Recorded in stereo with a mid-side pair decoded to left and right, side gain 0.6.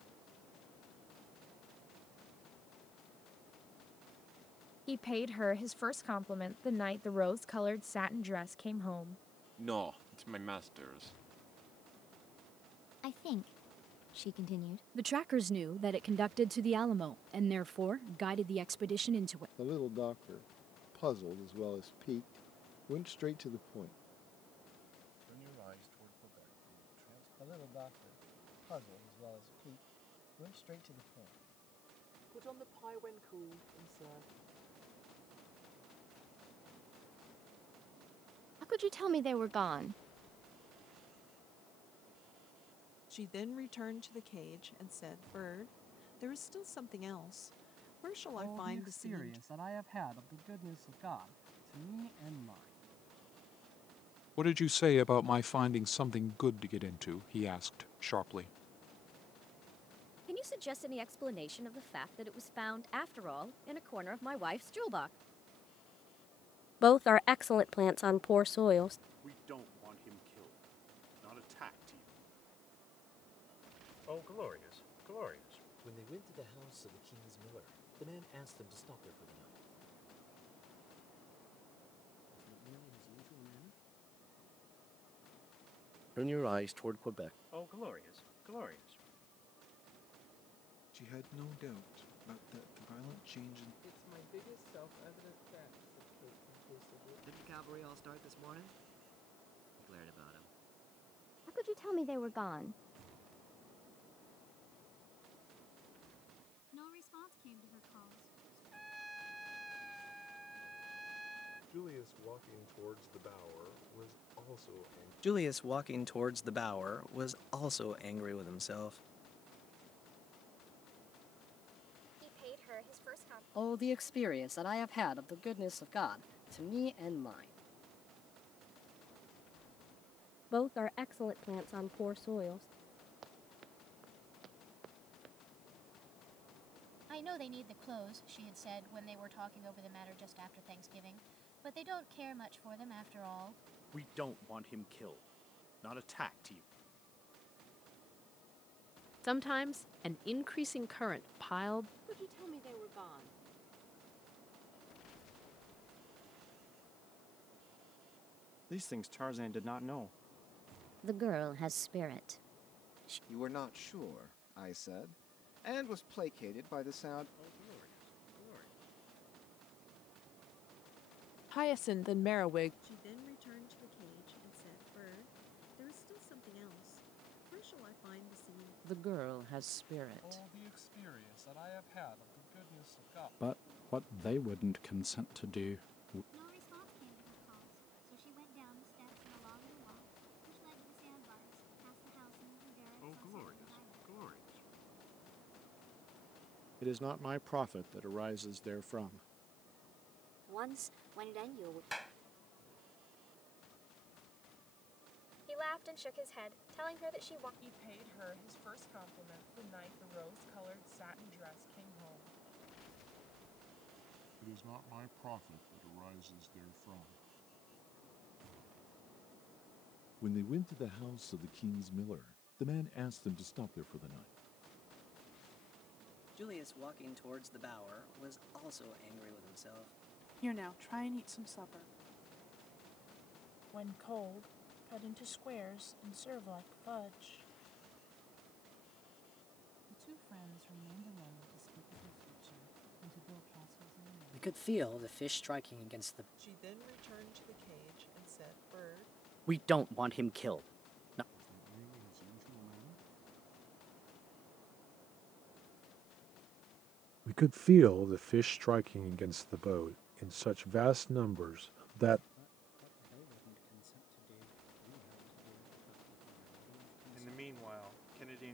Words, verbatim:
He paid her his first compliment the night the rose-colored satin dress came home. No, it's my master's. I think, she continued. The trackers knew that it conducted to the Alamo, and therefore guided the expedition into it. The little doctor, puzzled as well as piqued, went straight to the point. Turn your eyes toward Quebec. The little doctor, puzzled as well as piqued, went straight to the point. Put on the pie when cool and serve. How could you tell me they were gone? She then returned to the cage and said, Bird, there is still something else. Where shall I find the experience that I have had of the goodness of God to me and mine? What did you say about my finding something good to get into? He asked sharply. Can you suggest any explanation of the fact that it was found, after all, in a corner of my wife's jewel box? Both are excellent plants on poor soils. We don't want him killed. Not attacked, even. Oh, glorious, glorious. When they went to the house of the king's miller, the man asked them to stop there for the night. Turn your eyes toward Quebec. Oh, glorious, glorious. She had no doubt about that the violent change in... It's my biggest self-evident fact, said Kate conclusively. Didn't the cavalry all start this morning? He glared about him. How could you tell me they were gone? No response came to her calls. Julius walking towards the bower was also angry. Julius walking towards the bower was also angry with himself. He paid her his first compliment. Oh, the experience that I have had of the goodness of God to me and mine. Both are excellent plants on poor soils. I know they need the clothes, she had said when they were talking over the matter just after Thanksgiving, but they don't care much for them after all. We don't want him killed. Not attacked, even. Sometimes an increasing current piled... Could you tell me they were gone? These things Tarzan did not know. The girl has spirit. You were not sure, I said, and was placated by the sound... Oh, glorious, glorious. Hyacinth and Merriwig. She then returned to the cage and said, Bird, there is still something else. Where shall I find the scene? The girl has spirit. Oh, the experience that I have had of the goodness of God. But what they wouldn't consent to do... No response came to her calls, so she went down the steps and along the walk, which led to the sandbars, past the houses and garrets. Oh, glorious, glorious. It is not my profit that arises therefrom. Once, when it ended, he laughed and shook his head, telling her that she walked. He paid her his first compliment the night the rose-colored satin dress came home. It is not my profit that arises therefrom. When they went to the house of the king's miller, the man asked them to stop there for the night. Julius walking towards the bower was also angry with himself. Here now, try and eat some supper. When cold, cut into squares and serve like fudge. The two friends remained alone to speak of their future and to build castles in the air. We could feel the fish striking against the... She then returned to the cage and said, Bird... We don't want him killed. No. We could feel the fish striking against the boat in such vast numbers that in the meanwhile, Kennedy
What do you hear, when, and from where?
4.9 s a woman speaking: 15° left
9.6 s a man speaking: 20° right
13.0 s a woman speaking: 65° left
14.9 s a woman speaking: 40° right
19.6 s a man speaking: 50° left
25.3 s a man speaking: 65° right
27.4 s a man speaking: 45° left
32.3 s a woman speaking: 35° right
38.6 s a woman speaking: 40° right
43.1 s a woman speaking: 40° left
48.4 s a man speaking: 35° right
54.4 s a woman speaking: 40° left
60.3 s a woman speaking: straight ahead
66.8 s a woman speaking: 40° left
69.2 s a man speaking: 45° right
74.1 s a man speaking: 30° left
75.8 s a man speaking: 5° left
82.3 s a man speaking: 65° left
86.2 s a man speaking: 10° right
87.5 s a man speaking: 15° left
90.9 s a man speaking: 55° left
93.8 s a woman speaking: 60° left
97.3 s a man speaking: 55° right
101.5 s a woman speaking: 5° left
106.7 s a woman speaking: 65° left
108.7 s a trumpet: 5° right
111.7 s a man speaking: 45° left
115.2 s a man speaking: 30° left
122.2 s a woman speaking: 55° right
123.5 s a man speaking: 40° left
130.5 s a woman speaking: 30° left
133.2 s running footsteps: 40° right
137.1 s a woman speaking: 40° right
143.9 s a man speaking: 5° left
149.2 s a woman speaking: 5° left
152.0 s a woman speaking: 25° right
158.7 s a man speaking: straight ahead
161.0 s a woman speaking: 50° right
163.3 s a man speaking: 55° left
167.4 s a man speaking: 70° left
171.5 s a woman speaking: 60° left
172.8 s a woman speaking: 65° left
178.8 s a woman speaking: 65° right
180.2 s a man speaking: 55° left
183.4 s a man speaking: 20° left
186.3 s a woman speaking: 50° right
193.0 s a man speaking: 65° left
196.8 s a man speaking: 25° right
200.5 s a woman speaking: 65° right
201.9 s a clap: straight ahead
205.5 s a woman speaking: straight ahead
207.6 s a woman speaking: 15° left
214.4 s a man speaking: 60° right
220.2 s a man speaking: 45° left
226.4 s a man speaking: 20° left
230.4 s a woman speaking: 5° left
233.7 s a woman speaking: 40° left
239.9 s a woman speaking: 25° right
244.3 s a man speaking: 10° left
246.4 s a woman speaking: 60° right
249.5 s a man speaking: 20° right
251.3 s a man speaking: 55° right
257.3 s a man speaking: 45° right
262.4 s a man speaking: 70° left
267.1 s a man speaking: 10° right